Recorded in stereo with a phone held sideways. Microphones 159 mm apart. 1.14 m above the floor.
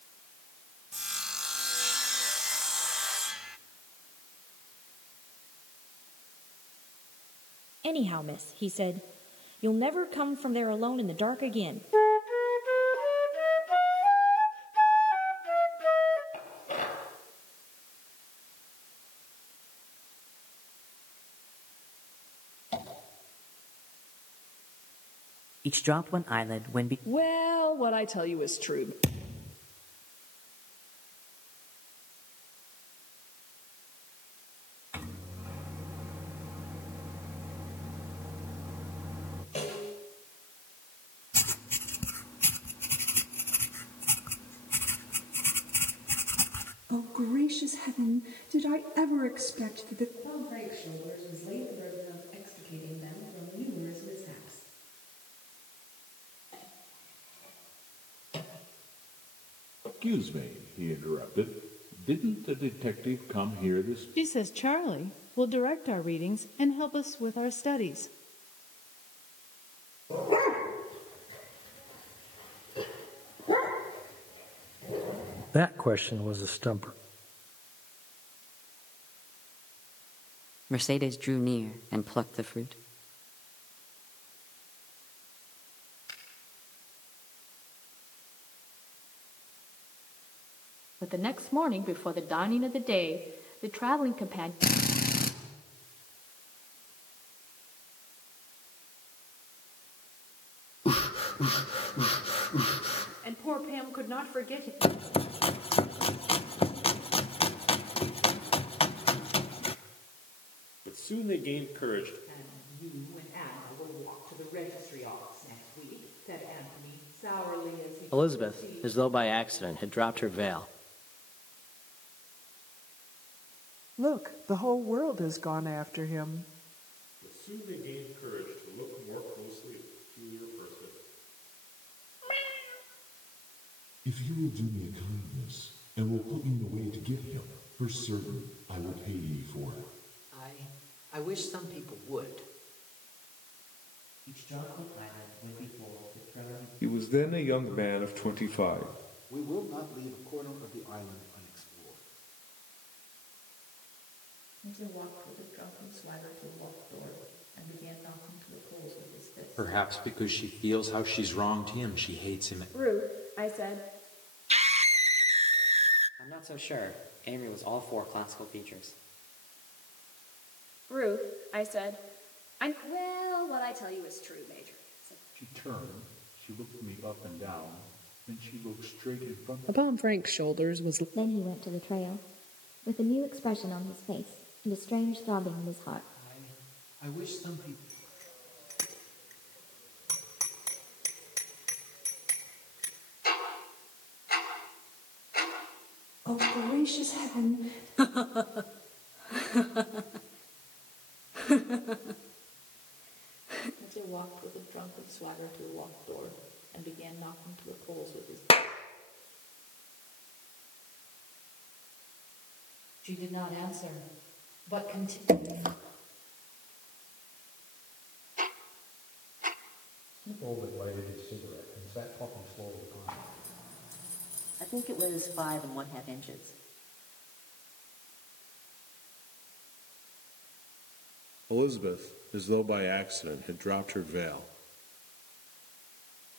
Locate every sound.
0.9 s sawing: 5° right (ahead or behind), 1.0 m
7.8 s a woman speaking: 40° right (ahead or behind), 1.0 m
11.9 s a flute: 10° left (ahead or behind), 1.0 m
16.3 s dishes clattering: 50° left (ahead or behind), 4.5 m
22.7 s tapping: 40° left (ahead or behind), 6.5 m
25.6 s a man speaking: 10° right (ahead or behind), 0.6 m
27.1 s a woman speaking: 50° left (ahead or behind), 0.9 m
29.0 s a thud: 45° right (ahead or behind), 1.5 m
34.9 s a microwave: 15° right (ahead or behind), 1.4 m
39.5 s a snare drum: 45° left (ahead or behind), 8 m
41.3 s writing: 15° left (ahead or behind), 0.6 m
46.9 s a woman speaking: 75° right (ahead or behind), 2 m
50.2 s a woman speaking: 60° left (ahead or behind), 8 m
56.5 s a clink: 35° left (ahead or behind), 3.5 m
60.0 s a man speaking: 35° right (ahead or behind), 1.5 m
64.2 s a woman speaking: 45° left (ahead or behind), 0.8 m
70.1 s a dog barking: 30° left (ahead or behind), 4.5 m
75.5 s a man speaking: 10° right (ahead or behind), 0.6 m
80.7 s a man speaking: centre (ahead or behind), 0.6 m
86.1 s a finger snap: 20° left (ahead or behind), 7 m
91.0 s a woman speaking: 5° right (ahead or behind), 1.6 m
94.6 s a drill: 60° left (ahead or behind), 1.4 m
100.8 s breathing: 35° left (ahead or behind), 1.8 m
103.2 s a woman speaking: 15° left (ahead or behind), 3.5 m
104.8 s chopping: 35° left (ahead or behind), 0.7 m
110.8 s a man speaking: 60° left (ahead or behind), 2 m
112.3 s a woman speaking: 70° left (ahead or behind), 5 m
118.1 s a man speaking: 10° left (ahead or behind), 0.8 m
124.0 s a woman speaking: 20° right (ahead or behind), 1.1 m
127.2 s a man speaking: 90° left, 9 m
132.2 s a cat meowing: 40° left (ahead or behind), 1.8 m
134.1 s a man speaking: 45° right (ahead or behind), 4 m
140.3 s a man speaking: centre (ahead or behind), 4 m
144.3 s a man speaking: 55° left (ahead or behind), 6 m
146.8 s a man speaking: 60° left (ahead or behind), 1.9 m
149.3 s a man speaking: 25° left (ahead or behind), 4 m
154.6 s a woman speaking: 90° left, 6.5 m
159.6 s a man speaking: 30° left (ahead or behind), 2.5 m
162.7 s a woman speaking: 15° left (ahead or behind), 2.5 m
164.5 s a scream: 40° right (ahead or behind), 0.8 m
166.2 s a man speaking: 55° left (ahead or behind), 2 m
170.9 s a woman speaking: centre (ahead or behind), 3 m
172.8 s a woman speaking: 70° left (ahead or behind), 3 m
175.3 s a man speaking: 30° right (ahead or behind), 4 m
179.7 s a woman speaking: 60° right (ahead or behind), 0.7 m
181.2 s a woman speaking: 30° left (ahead or behind), 1.3 m
186.2 s a man speaking: 50° left (ahead or behind), 7 m
187.9 s a bicycle bell: 20° right (ahead or behind), 3 m
193.2 s ticking: 70° left (ahead or behind), 4 m
196.2 s a woman speaking: 40° left (ahead or behind), 6 m
198.0 s laughter: 5° left (ahead or behind), 1.6 m
203.8 s a woman speaking: 45° left (ahead or behind), 4 m
208.5 s a clap: 35° left (ahead or behind), 1.1 m
213.0 s a woman speaking: 50° left (ahead or behind), 6.5 m
215.3 s dripping: 55° right (ahead or behind), 0.9 m
218.4 s ticking: 55° right (ahead or behind), 0.9 m
220.2 s a man speaking: 25° left (ahead or behind), 5.5 m
223.1 s a zipper: 15° left (ahead or behind), 7 m
224.6 s a woman speaking: 10° left (ahead or behind), 3 m
231.5 s a man speaking: 90° right, 1.0 m